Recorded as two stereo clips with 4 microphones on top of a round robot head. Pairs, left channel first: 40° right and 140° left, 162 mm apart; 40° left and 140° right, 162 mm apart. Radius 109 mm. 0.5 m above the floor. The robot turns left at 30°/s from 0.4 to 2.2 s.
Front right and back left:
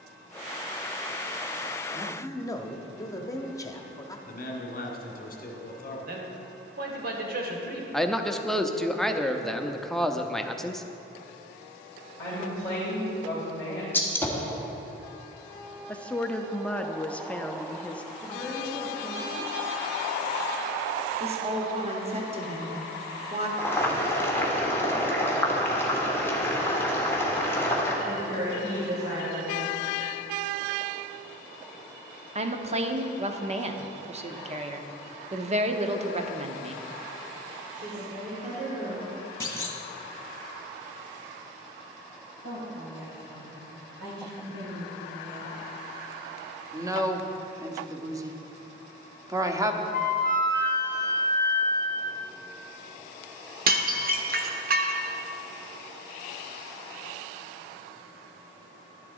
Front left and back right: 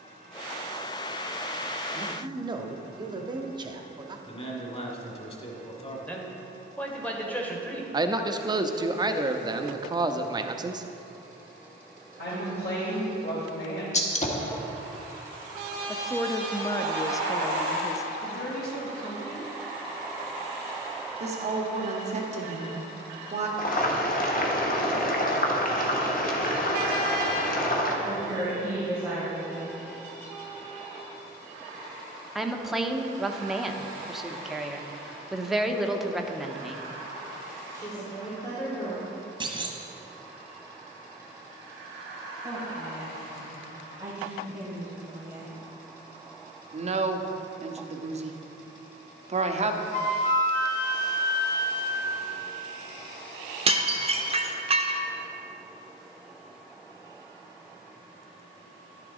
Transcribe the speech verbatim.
I know you're the very chap for I. The man who launched into a state of lethargy. I had not disclosed to either of them the cause of my absence. I complained about the man. A sort of mud was found in his... Where is it going? This old woman said to him, why... I'm a plain, rough man, pursued the carrier, with very little to recommend me. She's a very clever girl. What can I do? I can bring you together. No, answered the Brucey, for I have...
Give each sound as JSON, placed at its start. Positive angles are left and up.
{"t": 1.9, "sound": "a man speaking", "azimuth_deg": -90, "distance_m": 1.0}
{"t": 4.3, "sound": "a man speaking", "azimuth_deg": -10, "distance_m": 1.9}
{"t": 6.1, "sound": "a man speaking", "azimuth_deg": 120, "distance_m": 1.9}
{"t": 7.9, "sound": "a man speaking", "azimuth_deg": -125, "distance_m": 0.7}
{"t": 12.2, "sound": "a woman speaking", "azimuth_deg": 35, "distance_m": 3.0}
{"t": 13.9, "sound": "a gunshot", "azimuth_deg": 35, "distance_m": 1.5}
{"t": 15.9, "sound": "a woman speaking", "azimuth_deg": 30, "distance_m": 0.8}
{"t": 18.2, "sound": "a woman speaking", "azimuth_deg": 55, "distance_m": 4.0}
{"t": 21.2, "sound": "a woman speaking", "azimuth_deg": -175, "distance_m": 1.7}
{"t": 23.6, "sound": "boiling", "azimuth_deg": 35, "distance_m": 1.6}
{"t": 28.0, "sound": "a woman speaking", "azimuth_deg": 145, "distance_m": 2.5}
{"t": 32.4, "sound": "a woman speaking", "azimuth_deg": 130, "distance_m": 0.9}
{"t": 37.7, "sound": "a woman speaking", "azimuth_deg": 105, "distance_m": 2.0}
{"t": 39.4, "sound": "a clunk", "azimuth_deg": -100, "distance_m": 1.4}
{"t": 42.4, "sound": "a woman speaking", "azimuth_deg": 140, "distance_m": 3.5}
{"t": 46.7, "sound": "a woman speaking", "azimuth_deg": -155, "distance_m": 1.0}
{"t": 49.9, "sound": "a flute", "azimuth_deg": 0, "distance_m": 2.5}
{"t": 53.7, "sound": "dishes clattering", "azimuth_deg": 165, "distance_m": 0.8}